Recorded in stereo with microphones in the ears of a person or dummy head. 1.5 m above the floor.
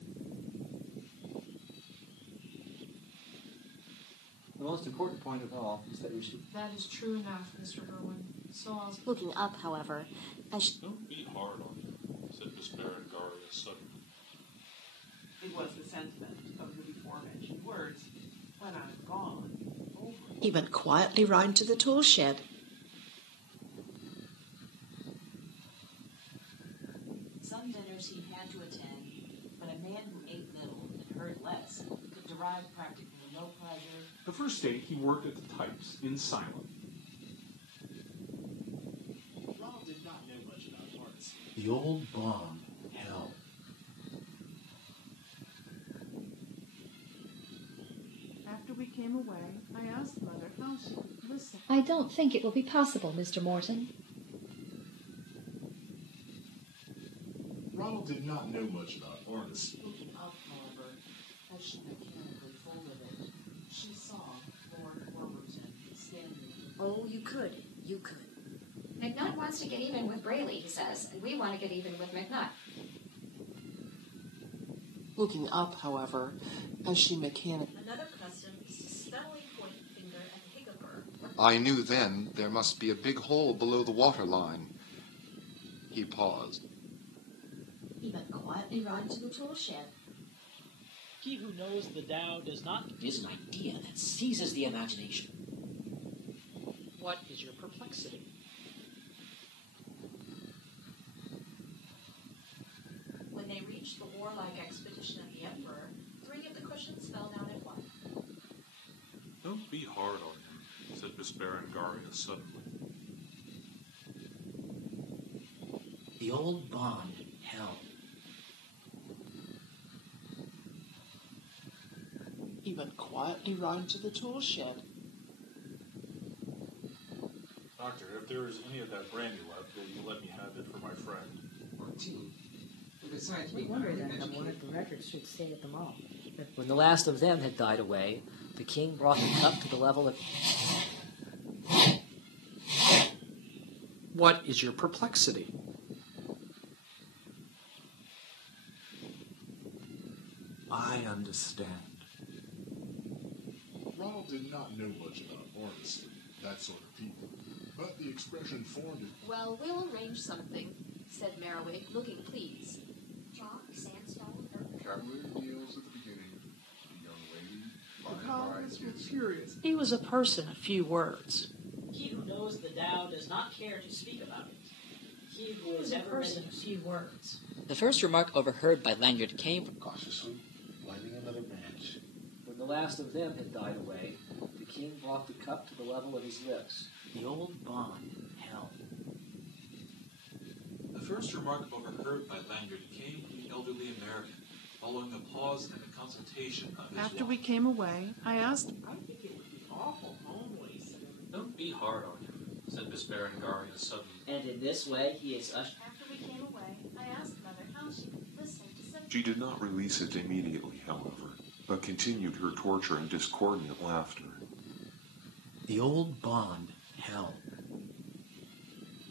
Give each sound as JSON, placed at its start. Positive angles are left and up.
{"t": 4.6, "sound": "a man speaking", "side_deg": -5, "distance_m": 2.5}
{"t": 6.5, "sound": "a woman speaking", "side_deg": 70, "distance_m": 5.0}
{"t": 9.1, "sound": "a woman speaking", "side_deg": -15, "distance_m": 0.6}
{"t": 10.8, "sound": "a man speaking", "side_deg": 40, "distance_m": 1.9}
{"t": 15.4, "sound": "a woman speaking", "side_deg": 35, "distance_m": 4.0}
{"t": 20.4, "sound": "a woman speaking", "side_deg": -65, "distance_m": 0.7}
{"t": 27.4, "sound": "a woman speaking", "side_deg": 75, "distance_m": 4.0}
{"t": 34.3, "sound": "a man speaking", "side_deg": 70, "distance_m": 0.9}
{"t": 39.6, "sound": "a man speaking", "side_deg": 90, "distance_m": 3.5}
{"t": 41.6, "sound": "a man speaking", "side_deg": 70, "distance_m": 1.5}
{"t": 48.5, "sound": "a woman speaking", "side_deg": 65, "distance_m": 0.7}
{"t": 51.7, "sound": "a woman speaking", "side_deg": -40, "distance_m": 0.6}
{"t": 57.7, "sound": "a man speaking", "side_deg": 70, "distance_m": 5.0}
{"t": 59.8, "sound": "a woman speaking", "side_deg": 60, "distance_m": 3.5}
{"t": 66.8, "sound": "a woman speaking", "side_deg": 75, "distance_m": 1.2}
{"t": 69.0, "sound": "a woman speaking", "side_deg": 70, "distance_m": 4.0}
{"t": 75.2, "sound": "a woman speaking", "side_deg": -25, "distance_m": 1.0}
{"t": 77.8, "sound": "a woman speaking", "side_deg": 70, "distance_m": 6.5}
{"t": 81.4, "sound": "a man speaking", "side_deg": 65, "distance_m": 0.8}
{"t": 88.0, "sound": "a woman speaking", "side_deg": 45, "distance_m": 7.0}
{"t": 91.2, "sound": "a man speaking", "side_deg": -40, "distance_m": 0.6}
{"t": 93.0, "sound": "a man speaking", "side_deg": 45, "distance_m": 2.0}
{"t": 97.0, "sound": "a man speaking", "side_deg": -10, "distance_m": 1.3}
{"t": 103.3, "sound": "a woman speaking", "side_deg": 65, "distance_m": 7.5}
{"t": 109.4, "sound": "a man speaking", "side_deg": 70, "distance_m": 1.0}
{"t": 116.2, "sound": "a man speaking", "side_deg": -60, "distance_m": 1.7}
{"t": 122.7, "sound": "a woman speaking", "side_deg": 30, "distance_m": 1.2}
{"t": 127.8, "sound": "a man speaking", "side_deg": -15, "distance_m": 3.0}
{"t": 131.8, "sound": "a man speaking", "side_deg": 45, "distance_m": 5.5}
{"t": 133.5, "sound": "a man speaking", "side_deg": 50, "distance_m": 0.8}
{"t": 136.6, "sound": "a man speaking", "side_deg": 80, "distance_m": 0.8}
{"t": 139.1, "sound": "a zipper", "side_deg": 50, "distance_m": 5.5}
{"t": 144.1, "sound": "a man speaking", "side_deg": -50, "distance_m": 0.5}
{"t": 150.7, "sound": "a man speaking", "side_deg": 85, "distance_m": 1.3}
{"t": 153.9, "sound": "a man speaking", "side_deg": 75, "distance_m": 1.3}
{"t": 159.2, "sound": "a woman speaking", "side_deg": 80, "distance_m": 1.6}
{"t": 163.3, "sound": "a woman speaking", "side_deg": 50, "distance_m": 6.5}
{"t": 164.7, "sound": "a man speaking", "side_deg": 45, "distance_m": 2.0}
{"t": 168.1, "sound": "a woman speaking", "side_deg": -45, "distance_m": 0.8}
{"t": 169.6, "sound": "a woman speaking", "side_deg": -10, "distance_m": 0.9}
{"t": 171.9, "sound": "a man speaking", "side_deg": 50, "distance_m": 4.5}
{"t": 175.6, "sound": "a woman speaking", "side_deg": 40, "distance_m": 6.0}
{"t": 177.7, "sound": "a man speaking", "side_deg": 40, "distance_m": 0.5}
{"t": 179.8, "sound": "a man speaking", "side_deg": 0, "distance_m": 3.0}
{"t": 182.5, "sound": "a man speaking", "side_deg": -5, "distance_m": 3.0}
{"t": 187.1, "sound": "a man speaking", "side_deg": -35, "distance_m": 0.9}
{"t": 190.9, "sound": "a man speaking", "side_deg": 75, "distance_m": 3.5}
{"t": 197.0, "sound": "a woman speaking", "side_deg": -75, "distance_m": 0.5}
{"t": 198.8, "sound": "a woman speaking", "side_deg": 80, "distance_m": 1.4}
{"t": 201.3, "sound": "a man speaking", "side_deg": 80, "distance_m": 5.5}
{"t": 204.3, "sound": "a man speaking", "side_deg": 85, "distance_m": 3.0}
{"t": 205.8, "sound": "a woman speaking", "side_deg": 75, "distance_m": 7.0}
{"t": 209.1, "sound": "a man speaking", "side_deg": -45, "distance_m": 0.9}
{"t": 215.7, "sound": "a man speaking", "side_deg": -85, "distance_m": 0.6}